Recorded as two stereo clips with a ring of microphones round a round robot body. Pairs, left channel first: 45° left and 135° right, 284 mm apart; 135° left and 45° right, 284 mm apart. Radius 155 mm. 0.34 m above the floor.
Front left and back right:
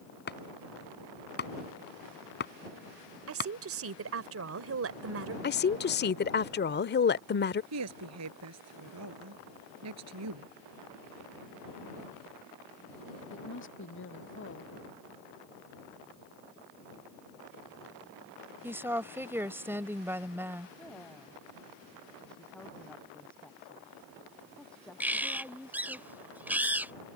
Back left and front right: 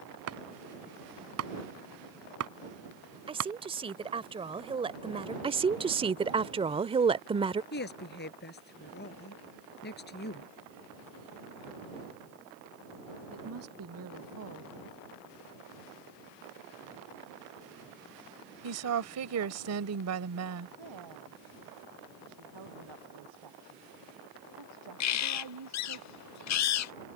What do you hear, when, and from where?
0.3 s chopping: 10° right
3.3 s a woman speaking: 110° right
5.4 s a woman speaking: 15° left
7.7 s a woman speaking: 170° right
13.3 s a woman speaking: 5° right
18.6 s a woman speaking: 55° right
20.8 s a woman speaking: 40° right
25.0 s a bird: 140° left